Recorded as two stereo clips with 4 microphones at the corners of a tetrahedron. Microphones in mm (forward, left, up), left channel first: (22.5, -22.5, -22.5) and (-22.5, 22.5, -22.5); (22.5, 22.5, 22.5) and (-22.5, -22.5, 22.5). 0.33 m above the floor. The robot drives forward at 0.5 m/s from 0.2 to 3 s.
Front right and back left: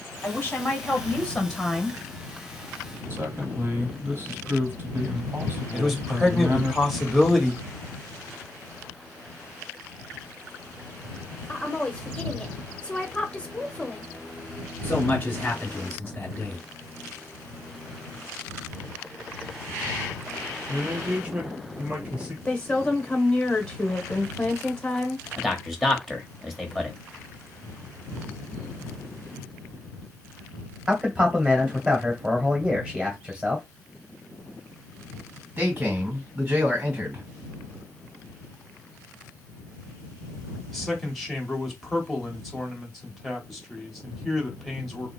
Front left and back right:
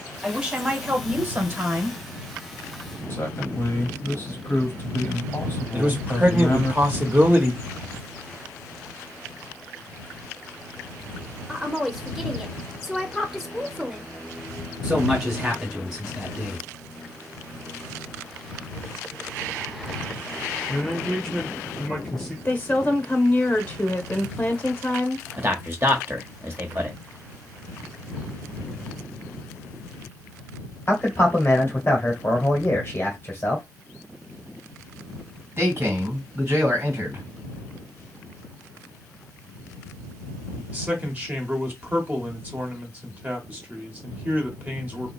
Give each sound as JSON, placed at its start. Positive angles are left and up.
{"t": 0.2, "sound": "a woman speaking", "azimuth_deg": -60, "distance_m": 1.2}
{"t": 3.1, "sound": "a man speaking", "azimuth_deg": 90, "distance_m": 1.5}
{"t": 5.7, "sound": "a man speaking", "azimuth_deg": -135, "distance_m": 1.0}
{"t": 11.5, "sound": "a woman speaking", "azimuth_deg": -60, "distance_m": 0.9}
{"t": 14.8, "sound": "a man speaking", "azimuth_deg": -65, "distance_m": 1.6}
{"t": 20.7, "sound": "a man speaking", "azimuth_deg": 115, "distance_m": 0.9}
{"t": 22.4, "sound": "a woman speaking", "azimuth_deg": 20, "distance_m": 0.9}
{"t": 25.4, "sound": "a man speaking", "azimuth_deg": -140, "distance_m": 1.1}
{"t": 30.9, "sound": "a man speaking", "azimuth_deg": 70, "distance_m": 1.8}
{"t": 35.6, "sound": "a man speaking", "azimuth_deg": -170, "distance_m": 2.5}
{"t": 40.7, "sound": "a man speaking", "azimuth_deg": -130, "distance_m": 1.4}